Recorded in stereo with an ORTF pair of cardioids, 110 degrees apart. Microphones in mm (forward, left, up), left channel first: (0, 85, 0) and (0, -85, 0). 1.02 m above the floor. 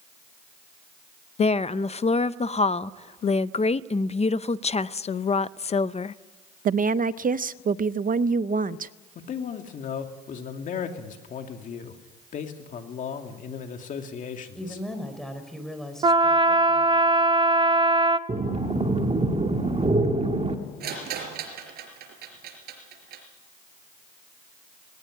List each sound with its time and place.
1.4 s a woman speaking: 40° left, 0.5 m
6.7 s a woman speaking: 55° right, 0.5 m
9.2 s a man speaking: 50° left, 2.5 m
14.6 s a woman speaking: 5° left, 3.5 m
16.0 s a trumpet: 30° right, 0.7 m
18.3 s breathing: 35° right, 1.7 m
20.8 s a rattle: 70° right, 4 m